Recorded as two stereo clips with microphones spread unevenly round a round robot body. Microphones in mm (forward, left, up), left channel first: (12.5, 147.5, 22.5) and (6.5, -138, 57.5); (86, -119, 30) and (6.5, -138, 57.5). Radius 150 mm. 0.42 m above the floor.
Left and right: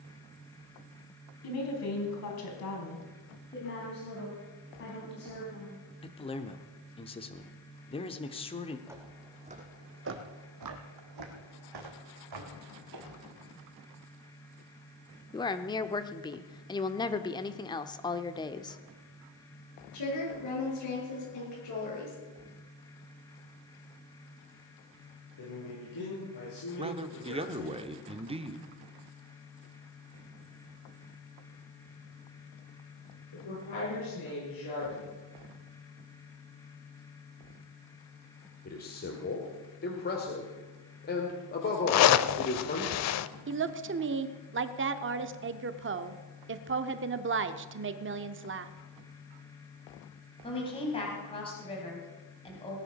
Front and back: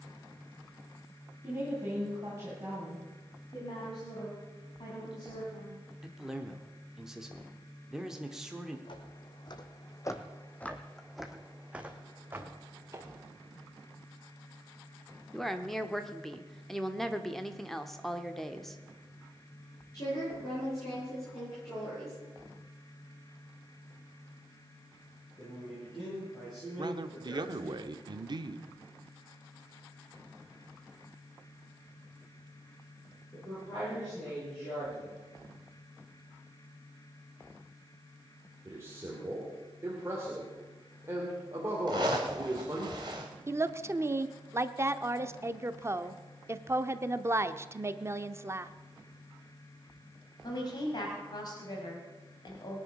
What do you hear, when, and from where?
1.4 s a woman speaking: 115° left, 3.5 m
3.5 s a woman speaking: 40° left, 3.5 m
6.0 s a man speaking: 75° left, 1.0 m
8.9 s footsteps: 10° right, 2 m; by 13.3 s 115° right, 3.5 m
15.3 s a woman speaking: 50° left, 0.8 m
19.9 s a woman speaking: 70° left, 7.5 m
25.4 s a man speaking: 75° left, 8 m
26.8 s a man speaking: 160° right, 0.9 m
33.3 s a woman speaking: 85° left, 9.5 m
38.6 s a man speaking: 120° left, 1.9 m
41.9 s a zipper: 125° left, 0.5 m
43.5 s a woman speaking: 95° right, 0.9 m
50.4 s a woman speaking: 20° left, 3.5 m